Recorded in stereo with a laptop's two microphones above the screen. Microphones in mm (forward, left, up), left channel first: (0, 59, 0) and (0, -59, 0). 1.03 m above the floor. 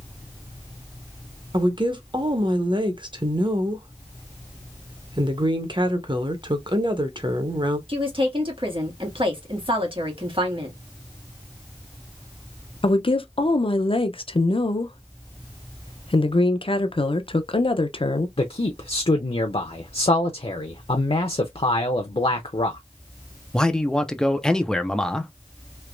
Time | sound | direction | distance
1.5 | a woman speaking | 45° right (ahead or behind) | 0.8 m
7.9 | a woman speaking | 50° right (ahead or behind) | 1.6 m
12.8 | a woman speaking | 55° left (ahead or behind) | 0.5 m
18.4 | a man speaking | 55° left (ahead or behind) | 0.5 m
23.5 | a man speaking | 5° left (ahead or behind) | 0.7 m